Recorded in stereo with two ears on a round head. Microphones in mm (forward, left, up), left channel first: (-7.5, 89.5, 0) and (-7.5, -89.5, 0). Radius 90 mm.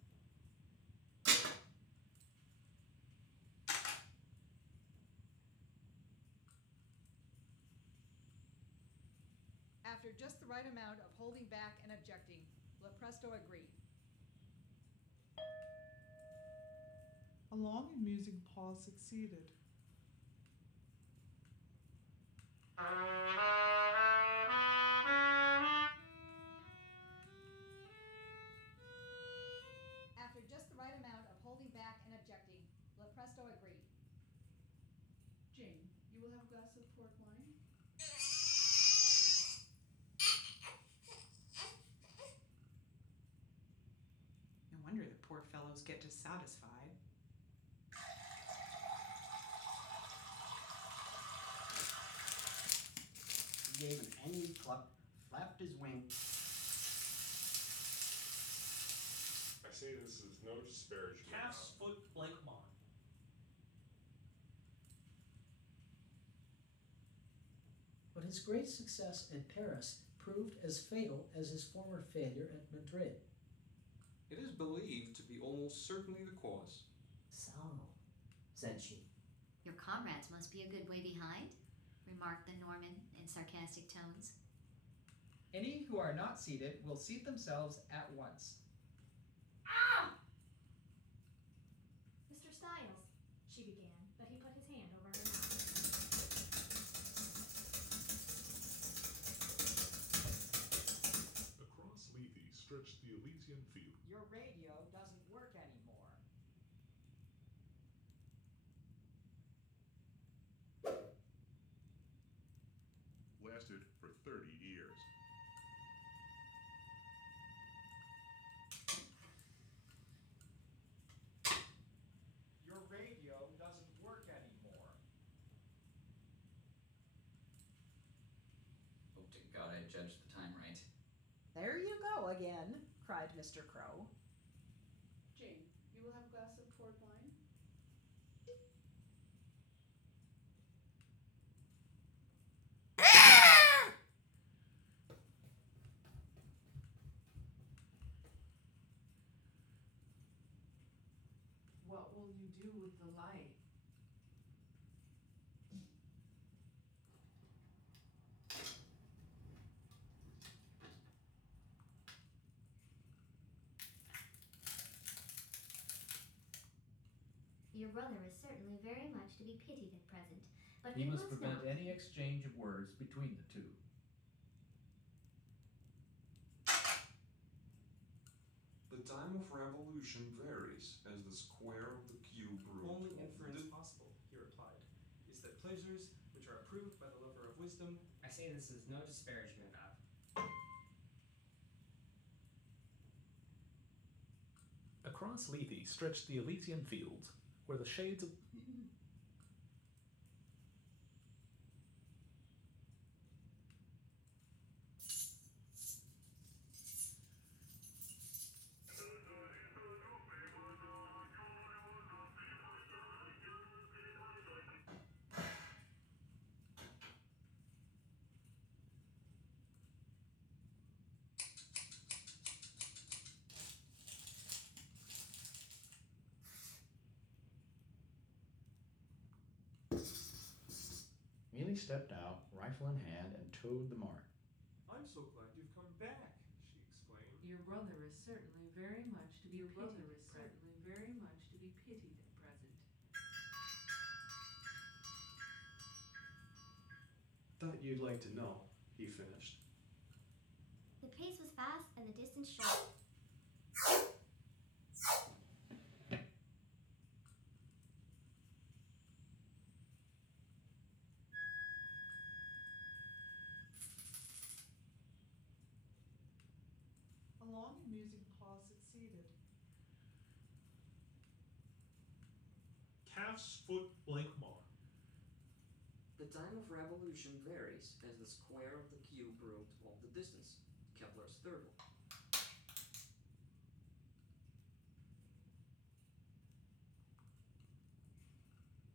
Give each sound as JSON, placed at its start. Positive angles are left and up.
{"t": 1.2, "sound": "dishes clattering", "side_deg": -60, "distance_m": 0.5}
{"t": 3.7, "sound": "a camera shutter", "side_deg": 55, "distance_m": 1.1}
{"t": 9.8, "sound": "a woman speaking", "side_deg": 60, "distance_m": 0.6}
{"t": 15.4, "sound": "a clink", "side_deg": 40, "distance_m": 0.9}
{"t": 17.5, "sound": "a woman speaking", "side_deg": 35, "distance_m": 0.7}
{"t": 22.8, "sound": "a trumpet", "side_deg": -85, "distance_m": 1.9}
{"t": 26.0, "sound": "a violin", "side_deg": -65, "distance_m": 2.0}
{"t": 30.2, "sound": "a woman speaking", "side_deg": 20, "distance_m": 0.8}
{"t": 35.5, "sound": "a woman speaking", "side_deg": -50, "distance_m": 3.0}
{"t": 38.0, "sound": "a baby crying", "side_deg": 50, "distance_m": 1.3}
{"t": 44.7, "sound": "a woman speaking", "side_deg": 55, "distance_m": 1.0}
{"t": 47.9, "sound": "a running tap", "side_deg": -60, "distance_m": 0.8}
{"t": 51.7, "sound": "crumpling", "side_deg": 50, "distance_m": 0.5}
{"t": 53.7, "sound": "a man speaking", "side_deg": 40, "distance_m": 1.3}
{"t": 56.1, "sound": "frying", "side_deg": -75, "distance_m": 0.8}
{"t": 59.6, "sound": "a man speaking", "side_deg": -40, "distance_m": 1.5}
{"t": 61.2, "sound": "a man speaking", "side_deg": -55, "distance_m": 2.5}
{"t": 68.2, "sound": "a man speaking", "side_deg": 60, "distance_m": 1.1}
{"t": 74.3, "sound": "a man speaking", "side_deg": 45, "distance_m": 0.9}
{"t": 77.3, "sound": "a man speaking", "side_deg": -35, "distance_m": 1.5}
{"t": 79.7, "sound": "a woman speaking", "side_deg": -75, "distance_m": 0.8}
{"t": 85.5, "sound": "a woman speaking", "side_deg": 60, "distance_m": 1.4}
{"t": 89.7, "sound": "a shout", "side_deg": -35, "distance_m": 1.7}
{"t": 92.3, "sound": "a woman speaking", "side_deg": -65, "distance_m": 1.2}
{"t": 95.1, "sound": "typing on a keyboard", "side_deg": -30, "distance_m": 1.5}
{"t": 101.6, "sound": "a man speaking", "side_deg": -55, "distance_m": 0.7}
{"t": 104.0, "sound": "a man speaking", "side_deg": -20, "distance_m": 1.5}
{"t": 110.8, "sound": "a whoosh", "side_deg": 0, "distance_m": 0.8}
{"t": 113.4, "sound": "a man speaking", "side_deg": 50, "distance_m": 0.7}
{"t": 114.9, "sound": "a flute", "side_deg": -85, "distance_m": 1.5}
{"t": 118.7, "sound": "tape being pulled", "side_deg": -70, "distance_m": 1.5}
{"t": 122.6, "sound": "a man speaking", "side_deg": -80, "distance_m": 1.4}
{"t": 129.2, "sound": "a man speaking", "side_deg": -75, "distance_m": 2.0}
{"t": 131.6, "sound": "a woman speaking", "side_deg": -20, "distance_m": 0.6}
{"t": 135.3, "sound": "a woman speaking", "side_deg": -60, "distance_m": 2.0}
{"t": 138.5, "sound": "a cowbell", "side_deg": 50, "distance_m": 1.1}
{"t": 143.0, "sound": "a scream", "side_deg": 15, "distance_m": 0.6}
{"t": 145.1, "sound": "running footsteps", "side_deg": -30, "distance_m": 1.4}
{"t": 151.8, "sound": "a woman speaking", "side_deg": -55, "distance_m": 2.0}
{"t": 155.7, "sound": "a snare drum", "side_deg": -15, "distance_m": 0.6}
{"t": 157.1, "sound": "a crack", "side_deg": -65, "distance_m": 1.3}
{"t": 163.8, "sound": "a crack", "side_deg": 50, "distance_m": 0.9}
{"t": 167.7, "sound": "a woman speaking", "side_deg": 35, "distance_m": 1.2}
{"t": 170.9, "sound": "a man speaking", "side_deg": 30, "distance_m": 1.1}
{"t": 176.7, "sound": "a camera shutter", "side_deg": -75, "distance_m": 2.0}
{"t": 178.9, "sound": "a man speaking", "side_deg": -85, "distance_m": 1.2}
{"t": 182.6, "sound": "a man speaking", "side_deg": -70, "distance_m": 1.1}
{"t": 188.2, "sound": "a man speaking", "side_deg": -50, "distance_m": 3.0}
{"t": 190.4, "sound": "a piano", "side_deg": 35, "distance_m": 1.1}
{"t": 195.0, "sound": "a man speaking", "side_deg": -10, "distance_m": 0.6}
{"t": 198.4, "sound": "a giggle", "side_deg": -10, "distance_m": 0.8}
{"t": 205.0, "sound": "keys jangling", "side_deg": -70, "distance_m": 2.0}
{"t": 208.9, "sound": "singing", "side_deg": -70, "distance_m": 1.9}
{"t": 214.9, "sound": "a cupboard door", "side_deg": -80, "distance_m": 1.8}
{"t": 221.4, "sound": "scissors", "side_deg": 25, "distance_m": 1.2}
{"t": 223.5, "sound": "crumpling", "side_deg": -25, "distance_m": 0.8}
{"t": 226.4, "sound": "tearing paper", "side_deg": -85, "distance_m": 1.8}
{"t": 229.9, "sound": "writing", "side_deg": 15, "distance_m": 1.3}
{"t": 231.5, "sound": "a man speaking", "side_deg": 5, "distance_m": 1.0}
{"t": 234.9, "sound": "a man speaking", "side_deg": -85, "distance_m": 2.5}
{"t": 237.4, "sound": "a woman speaking", "side_deg": -70, "distance_m": 1.5}
{"t": 239.5, "sound": "a woman speaking", "side_deg": -60, "distance_m": 1.6}
{"t": 243.1, "sound": "a doorbell", "side_deg": -65, "distance_m": 2.5}
{"t": 247.6, "sound": "a man speaking", "side_deg": -55, "distance_m": 1.1}
{"t": 251.0, "sound": "a woman speaking", "side_deg": -75, "distance_m": 0.7}
{"t": 252.6, "sound": "tape being pulled", "side_deg": -85, "distance_m": 2.0}
{"t": 255.3, "sound": "a drawer", "side_deg": -25, "distance_m": 0.5}
{"t": 261.3, "sound": "a flute", "side_deg": -30, "distance_m": 0.5}
{"t": 263.7, "sound": "a rattle", "side_deg": -85, "distance_m": 1.4}
{"t": 267.4, "sound": "a woman speaking", "side_deg": -30, "distance_m": 1.4}
{"t": 273.1, "sound": "a man speaking", "side_deg": 45, "distance_m": 1.1}
{"t": 276.2, "sound": "a man speaking", "side_deg": -80, "distance_m": 2.5}
{"t": 281.8, "sound": "crushing", "side_deg": -35, "distance_m": 1.2}